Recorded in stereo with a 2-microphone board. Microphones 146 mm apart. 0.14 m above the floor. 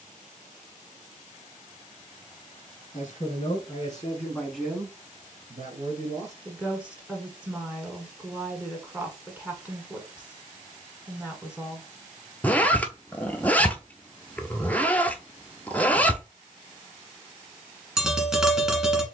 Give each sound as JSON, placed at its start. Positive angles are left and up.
{"t": 2.9, "sound": "a man speaking", "side_deg": 50, "distance_m": 2.0}
{"t": 6.5, "sound": "a woman speaking", "side_deg": -10, "distance_m": 1.5}
{"t": 12.4, "sound": "a zipper", "side_deg": 10, "distance_m": 0.6}
{"t": 18.0, "sound": "tapping", "side_deg": -5, "distance_m": 1.5}